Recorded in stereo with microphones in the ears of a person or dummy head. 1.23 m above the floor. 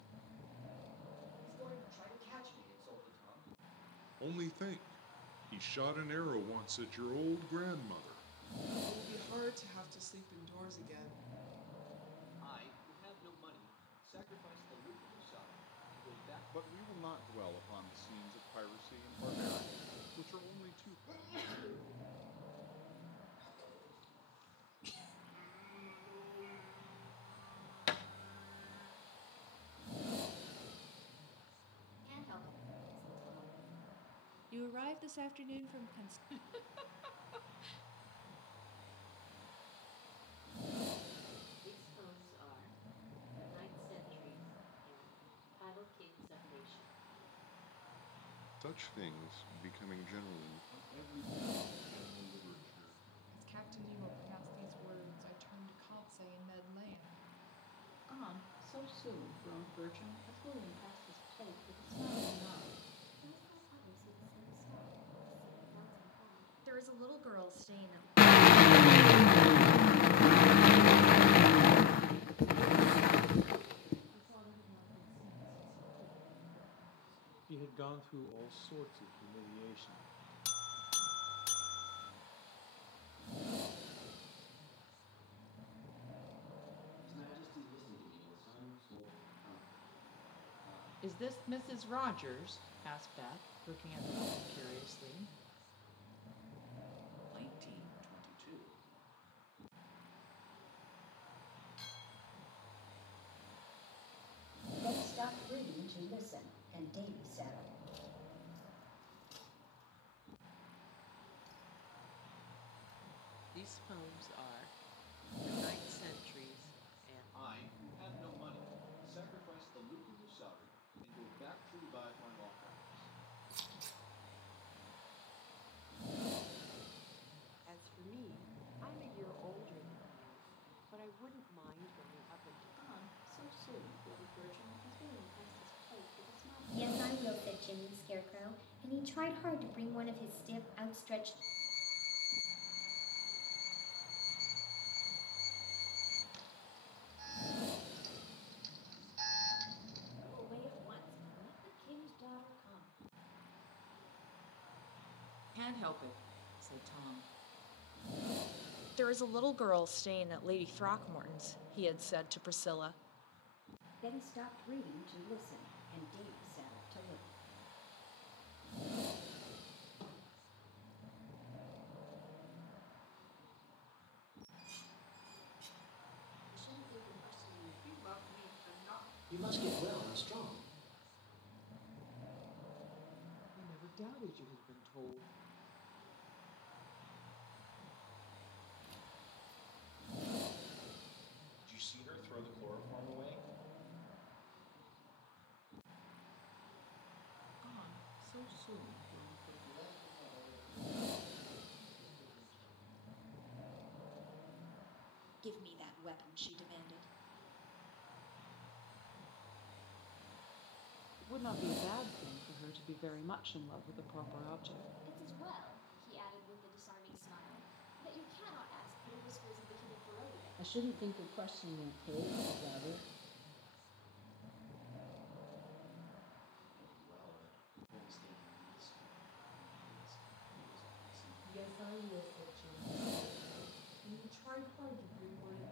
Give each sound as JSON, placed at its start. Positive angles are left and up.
{"t": 1.4, "sound": "a man speaking", "side_deg": -20, "distance_m": 6.0}
{"t": 4.2, "sound": "a man speaking", "side_deg": -45, "distance_m": 0.6}
{"t": 8.9, "sound": "a woman speaking", "side_deg": -50, "distance_m": 1.6}
{"t": 12.4, "sound": "a man speaking", "side_deg": 15, "distance_m": 3.0}
{"t": 16.5, "sound": "a man speaking", "side_deg": 70, "distance_m": 0.7}
{"t": 21.1, "sound": "a sneeze", "side_deg": 15, "distance_m": 9.0}
{"t": 23.4, "sound": "a cough", "side_deg": 35, "distance_m": 10.0}
{"t": 25.2, "sound": "singing", "side_deg": -35, "distance_m": 3.0}
{"t": 27.9, "sound": "a thud", "side_deg": 45, "distance_m": 0.8}
{"t": 32.0, "sound": "a woman speaking", "side_deg": -50, "distance_m": 4.5}
{"t": 34.5, "sound": "a woman speaking", "side_deg": -35, "distance_m": 0.6}
{"t": 36.3, "sound": "a giggle", "side_deg": -5, "distance_m": 0.9}
{"t": 41.6, "sound": "a woman speaking", "side_deg": 35, "distance_m": 3.0}
{"t": 48.6, "sound": "a man speaking", "side_deg": 60, "distance_m": 0.7}
{"t": 50.7, "sound": "a man speaking", "side_deg": -40, "distance_m": 6.0}
{"t": 53.3, "sound": "a woman speaking", "side_deg": -80, "distance_m": 1.6}
{"t": 58.1, "sound": "a woman speaking", "side_deg": 10, "distance_m": 3.0}
{"t": 63.2, "sound": "a woman speaking", "side_deg": -65, "distance_m": 7.0}
{"t": 66.7, "sound": "a woman speaking", "side_deg": -60, "distance_m": 0.8}
{"t": 68.2, "sound": "a drill", "side_deg": 50, "distance_m": 0.6}
{"t": 74.1, "sound": "a woman speaking", "side_deg": -45, "distance_m": 1.1}
{"t": 77.5, "sound": "a man speaking", "side_deg": 50, "distance_m": 0.8}
{"t": 80.5, "sound": "a buzzer", "side_deg": 65, "distance_m": 0.8}
{"t": 87.0, "sound": "a man speaking", "side_deg": 30, "distance_m": 8.5}
{"t": 91.0, "sound": "a woman speaking", "side_deg": 0, "distance_m": 0.9}
{"t": 97.3, "sound": "a man speaking", "side_deg": -65, "distance_m": 2.0}
{"t": 101.8, "sound": "a clink", "side_deg": 5, "distance_m": 3.0}
{"t": 104.8, "sound": "a woman speaking", "side_deg": -15, "distance_m": 6.5}
{"t": 107.8, "sound": "keys jangling", "side_deg": 35, "distance_m": 9.0}
{"t": 113.5, "sound": "a woman speaking", "side_deg": 50, "distance_m": 0.8}
{"t": 117.3, "sound": "a man speaking", "side_deg": 5, "distance_m": 2.5}
{"t": 123.5, "sound": "scissors", "side_deg": -65, "distance_m": 1.5}
{"t": 127.7, "sound": "a woman speaking", "side_deg": -5, "distance_m": 1.2}
{"t": 132.8, "sound": "a woman speaking", "side_deg": 15, "distance_m": 3.0}
{"t": 136.7, "sound": "a woman speaking", "side_deg": 10, "distance_m": 2.5}
{"t": 141.4, "sound": "a violin", "side_deg": 65, "distance_m": 0.9}
{"t": 146.3, "sound": "an alarm", "side_deg": -50, "distance_m": 6.5}
{"t": 150.2, "sound": "a woman speaking", "side_deg": 40, "distance_m": 2.5}
{"t": 155.6, "sound": "a woman speaking", "side_deg": -55, "distance_m": 1.3}
{"t": 159.0, "sound": "a woman speaking", "side_deg": 65, "distance_m": 0.5}
{"t": 164.0, "sound": "a woman speaking", "side_deg": 55, "distance_m": 1.7}
{"t": 170.0, "sound": "a thud", "side_deg": 30, "distance_m": 10.0}
{"t": 174.4, "sound": "dishes clattering", "side_deg": -85, "distance_m": 5.5}
{"t": 176.5, "sound": "a woman speaking", "side_deg": -80, "distance_m": 4.0}
{"t": 177.8, "sound": "a woman speaking", "side_deg": 60, "distance_m": 3.0}
{"t": 179.3, "sound": "a man speaking", "side_deg": -35, "distance_m": 3.5}
{"t": 183.6, "sound": "a woman speaking", "side_deg": 10, "distance_m": 1.2}
{"t": 188.8, "sound": "keys jangling", "side_deg": -40, "distance_m": 1.3}
{"t": 191.6, "sound": "a man speaking", "side_deg": 30, "distance_m": 6.0}
{"t": 197.6, "sound": "a woman speaking", "side_deg": -60, "distance_m": 1.4}
{"t": 199.6, "sound": "a man speaking", "side_deg": 40, "distance_m": 7.5}
{"t": 205.4, "sound": "a woman speaking", "side_deg": -30, "distance_m": 1.9}
{"t": 211.2, "sound": "a woman speaking", "side_deg": 35, "distance_m": 0.7}
{"t": 215.1, "sound": "a woman speaking", "side_deg": 20, "distance_m": 2.5}
{"t": 220.6, "sound": "a woman speaking", "side_deg": -35, "distance_m": 1.0}
{"t": 226.7, "sound": "a man speaking", "side_deg": 0, "distance_m": 10.0}
{"t": 231.4, "sound": "a woman speaking", "side_deg": -25, "distance_m": 6.5}